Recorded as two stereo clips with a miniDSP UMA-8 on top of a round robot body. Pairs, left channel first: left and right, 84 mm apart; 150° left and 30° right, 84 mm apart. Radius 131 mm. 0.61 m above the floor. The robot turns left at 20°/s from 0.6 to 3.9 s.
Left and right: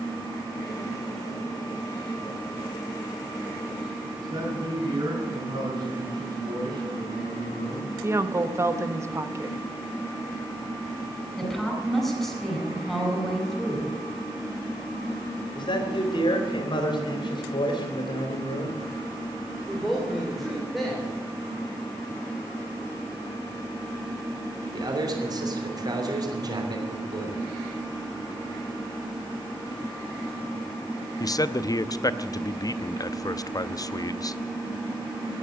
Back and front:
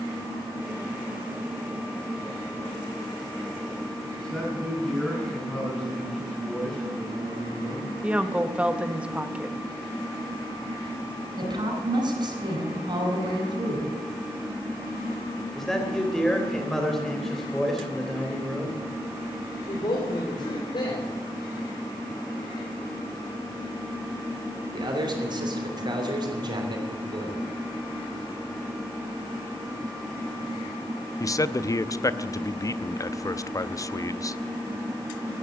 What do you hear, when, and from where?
4.2 s a man speaking: 125° right, 6 m
8.0 s a woman speaking: 90° right, 1.2 m
11.4 s a woman speaking: straight ahead, 4.5 m
15.6 s a man speaking: 65° left, 3.5 m
19.7 s a woman speaking: straight behind, 3 m
24.7 s a man speaking: 55° right, 3 m
31.2 s a man speaking: 115° left, 0.8 m